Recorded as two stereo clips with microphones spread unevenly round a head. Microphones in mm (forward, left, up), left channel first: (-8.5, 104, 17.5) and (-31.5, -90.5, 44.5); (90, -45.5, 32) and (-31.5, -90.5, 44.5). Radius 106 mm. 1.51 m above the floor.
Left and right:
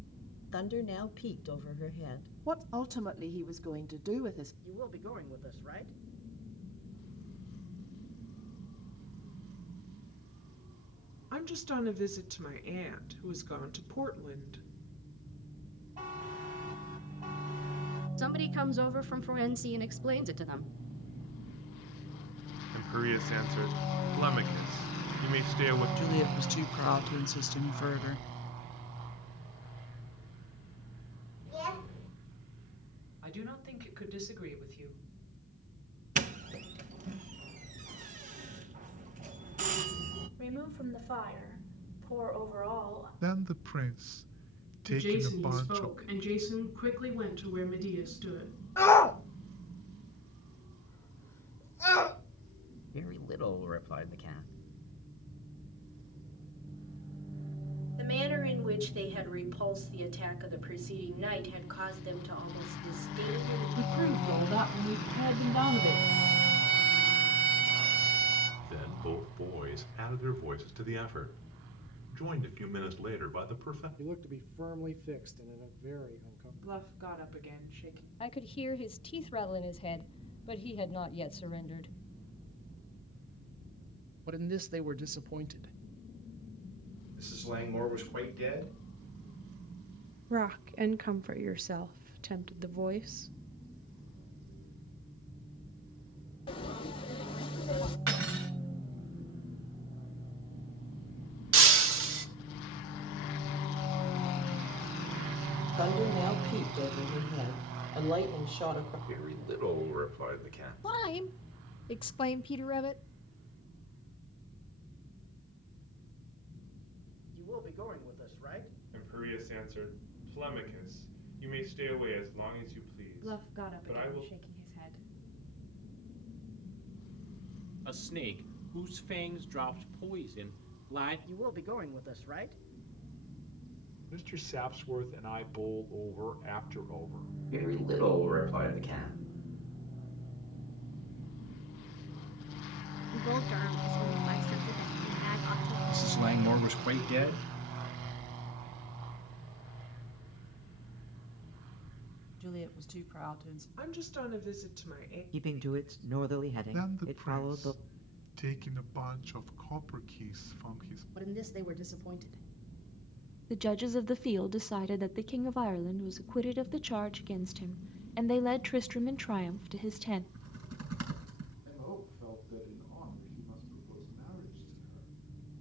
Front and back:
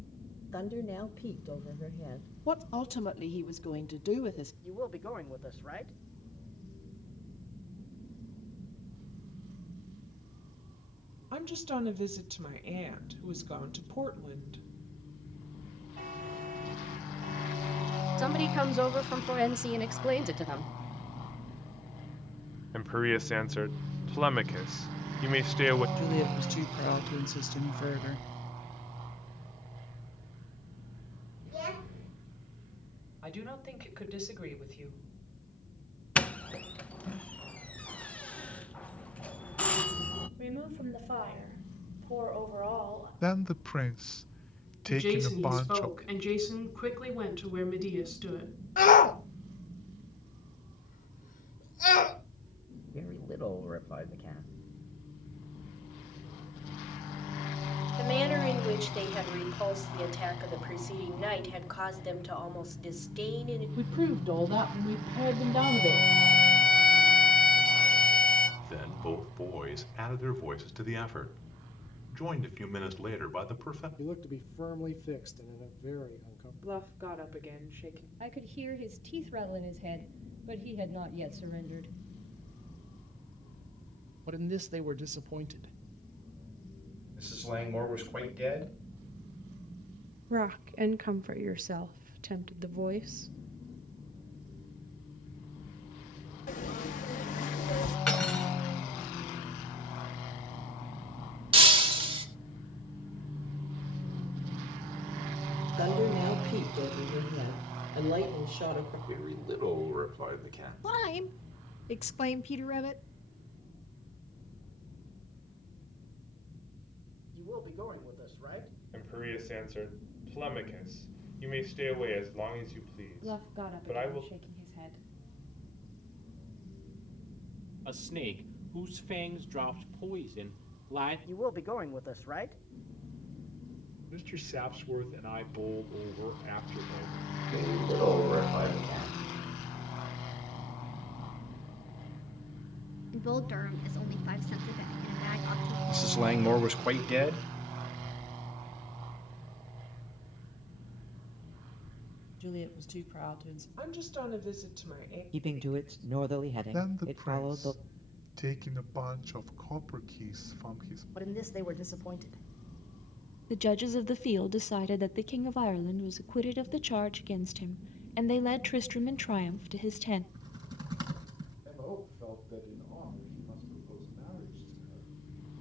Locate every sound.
0.5 s a woman speaking: 90° left, 0.7 m
2.5 s a woman speaking: 20° right, 0.9 m
4.6 s a man speaking: 60° right, 1.6 m
11.3 s a woman speaking: 115° right, 2.5 m
16.0 s a buzzer: 150° right, 2.5 m
18.2 s a woman speaking: 80° right, 0.9 m
22.7 s a man speaking: 70° right, 0.7 m
26.0 s a woman speaking: 60° left, 0.8 m
31.5 s a child speaking: 150° right, 4 m
33.2 s a woman speaking: 80° right, 7.5 m
36.1 s a doorbell: 50° right, 0.8 m
40.4 s a woman speaking: 130° right, 6 m
43.2 s a man speaking: 65° right, 0.6 m
44.9 s a woman speaking: 70° right, 7.5 m
48.8 s a shout: 5° left, 1.0 m
52.9 s a man speaking: 100° left, 0.6 m
58.0 s a woman speaking: 70° right, 4 m
63.8 s a woman speaking: 105° right, 3 m
65.6 s a violin: 70° right, 6 m
68.6 s a man speaking: 70° right, 3.5 m
74.0 s a man speaking: 40° right, 1.4 m
76.6 s a woman speaking: 85° right, 4.5 m
78.2 s a woman speaking: 145° left, 0.9 m
84.3 s a man speaking: 140° right, 0.9 m
87.2 s a man speaking: 80° right, 9 m
90.3 s a woman speaking: 145° right, 0.8 m
96.5 s frying: 15° left, 0.8 m
98.1 s cutlery clinking: 65° right, 6 m
101.5 s breaking glass: 115° right, 2 m
105.8 s a woman speaking: 155° right, 4 m
109.1 s a man speaking: 100° right, 4.5 m
110.8 s a woman speaking: 15° left, 0.5 m
117.3 s a man speaking: 105° right, 7.5 m
118.9 s a man speaking: 65° right, 8 m
123.2 s a woman speaking: 115° right, 2 m
127.8 s a man speaking: 135° right, 2 m
131.3 s a man speaking: 50° right, 1.2 m
134.1 s a man speaking: 150° right, 3.5 m
137.5 s a man speaking: 105° right, 9.5 m
143.1 s a woman speaking: 45° left, 0.6 m
145.9 s a man speaking: 75° right, 2.5 m
152.4 s a woman speaking: 15° right, 1.3 m
153.8 s a woman speaking: 105° right, 7 m
155.3 s a man speaking: 115° right, 0.9 m
156.7 s a man speaking: 95° right, 1.5 m
161.2 s a man speaking: 50° right, 1.9 m
163.5 s a woman speaking: 10° right, 0.9 m
170.3 s typing on a keyboard: 100° right, 8 m
171.7 s a man speaking: 95° right, 8 m